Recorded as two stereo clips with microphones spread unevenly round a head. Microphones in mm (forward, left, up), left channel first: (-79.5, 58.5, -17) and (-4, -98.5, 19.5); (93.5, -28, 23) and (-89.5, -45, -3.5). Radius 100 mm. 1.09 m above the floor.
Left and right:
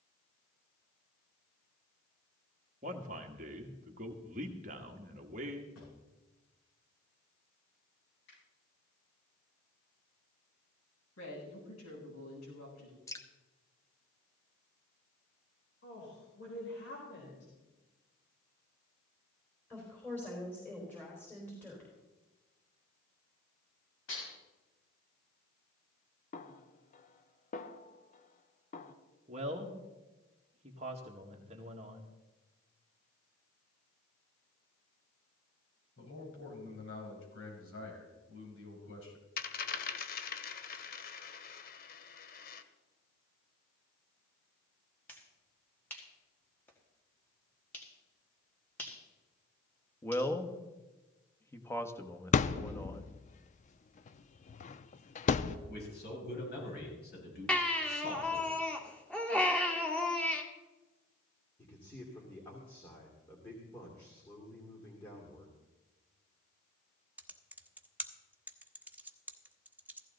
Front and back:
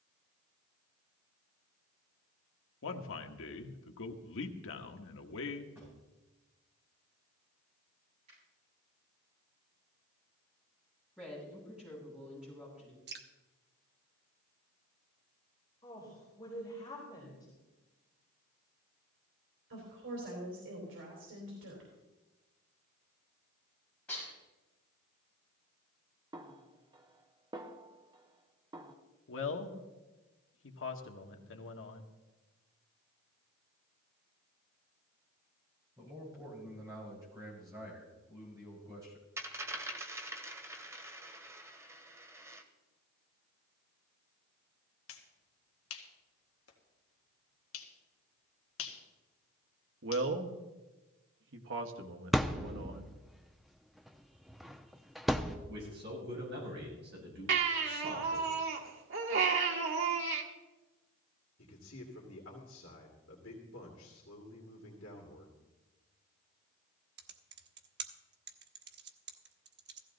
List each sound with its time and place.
2.8 s a man speaking: 10° right, 1.4 m
5.8 s a drawer: 100° left, 6.5 m
8.3 s a finger snap: 125° left, 9 m
11.2 s a woman speaking: 100° left, 8 m
13.1 s dripping: straight behind, 1.4 m
15.8 s a woman speaking: 80° left, 4 m
19.7 s a woman speaking: 165° right, 4 m
24.1 s dishes clattering: 90° left, 5.5 m
26.3 s a snare drum: 125° left, 1.0 m
29.3 s a man speaking: straight ahead, 1.7 m
36.0 s a man speaking: 110° left, 5 m
39.4 s a dropped coin: 105° left, 1.0 m
45.1 s a finger snap: 35° left, 1.8 m
50.0 s a man speaking: 170° right, 1.5 m
52.3 s a thud: 85° left, 0.5 m
55.7 s a man speaking: 145° left, 6.5 m
57.5 s a baby crying: 160° right, 2.0 m
61.6 s a man speaking: 40° left, 2.5 m
67.2 s typing on a keyboard: 145° right, 1.3 m